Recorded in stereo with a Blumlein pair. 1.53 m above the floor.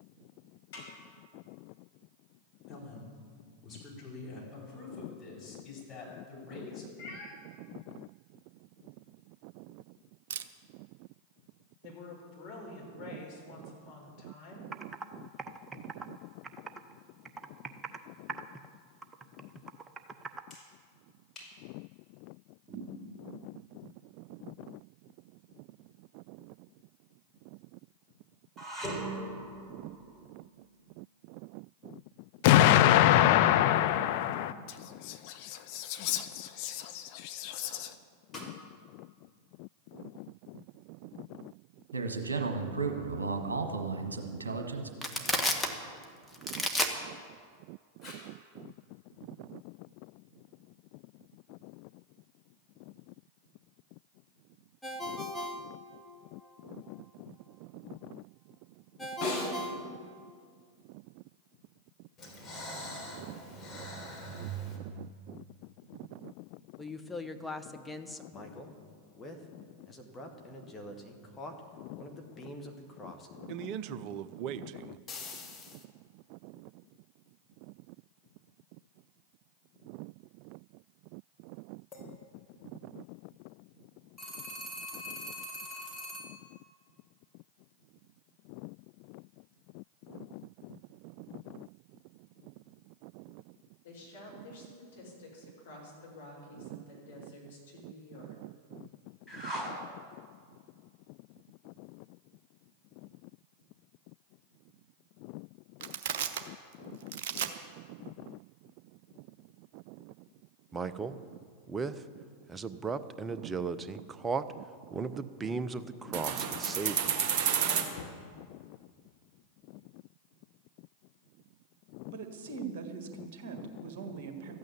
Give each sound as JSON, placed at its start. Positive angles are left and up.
{"t": 0.7, "sound": "a snare drum", "azimuth_deg": 55, "distance_m": 5.5}
{"t": 2.7, "sound": "a woman speaking", "azimuth_deg": 20, "distance_m": 5.5}
{"t": 4.5, "sound": "a man speaking", "azimuth_deg": 25, "distance_m": 7.0}
{"t": 7.0, "sound": "a cat meowing", "azimuth_deg": 50, "distance_m": 5.0}
{"t": 10.3, "sound": "a camera shutter", "azimuth_deg": -60, "distance_m": 0.7}
{"t": 11.8, "sound": "a woman speaking", "azimuth_deg": 40, "distance_m": 5.0}
{"t": 14.7, "sound": "typing on a keyboard", "azimuth_deg": -20, "distance_m": 0.8}
{"t": 20.5, "sound": "a finger snap", "azimuth_deg": 25, "distance_m": 5.0}
{"t": 22.7, "sound": "a thud", "azimuth_deg": -30, "distance_m": 2.5}
{"t": 28.6, "sound": "dishes clattering", "azimuth_deg": 0, "distance_m": 3.5}
{"t": 32.4, "sound": "an explosion", "azimuth_deg": 50, "distance_m": 0.5}
{"t": 34.7, "sound": "whispering", "azimuth_deg": 45, "distance_m": 1.1}
{"t": 38.3, "sound": "a snare drum", "azimuth_deg": 20, "distance_m": 3.5}
{"t": 41.9, "sound": "a man speaking", "azimuth_deg": -70, "distance_m": 1.3}
{"t": 45.0, "sound": "crushing", "azimuth_deg": 5, "distance_m": 1.5}
{"t": 48.0, "sound": "tape being pulled", "azimuth_deg": 20, "distance_m": 5.5}
{"t": 54.8, "sound": "a ringtone", "azimuth_deg": 0, "distance_m": 1.5}
{"t": 59.2, "sound": "a snare drum", "azimuth_deg": 45, "distance_m": 7.0}
{"t": 62.2, "sound": "breathing", "azimuth_deg": 20, "distance_m": 3.5}
{"t": 66.8, "sound": "a woman speaking", "azimuth_deg": 5, "distance_m": 0.9}
{"t": 68.3, "sound": "a man speaking", "azimuth_deg": 20, "distance_m": 1.6}
{"t": 73.5, "sound": "a man speaking", "azimuth_deg": -40, "distance_m": 0.6}
{"t": 75.1, "sound": "frying", "azimuth_deg": 20, "distance_m": 1.5}
{"t": 81.9, "sound": "a clink", "azimuth_deg": 20, "distance_m": 4.0}
{"t": 84.2, "sound": "a phone ringing", "azimuth_deg": 5, "distance_m": 3.0}
{"t": 93.8, "sound": "a woman speaking", "azimuth_deg": 60, "distance_m": 5.5}
{"t": 99.3, "sound": "a whoosh", "azimuth_deg": 0, "distance_m": 4.0}
{"t": 105.8, "sound": "crushing", "azimuth_deg": -50, "distance_m": 1.0}
{"t": 110.7, "sound": "a man speaking", "azimuth_deg": -15, "distance_m": 0.6}
{"t": 116.1, "sound": "keys jangling", "azimuth_deg": -40, "distance_m": 1.8}
{"t": 117.9, "sound": "knocking", "azimuth_deg": 55, "distance_m": 1.1}
{"t": 122.1, "sound": "a woman speaking", "azimuth_deg": -45, "distance_m": 1.8}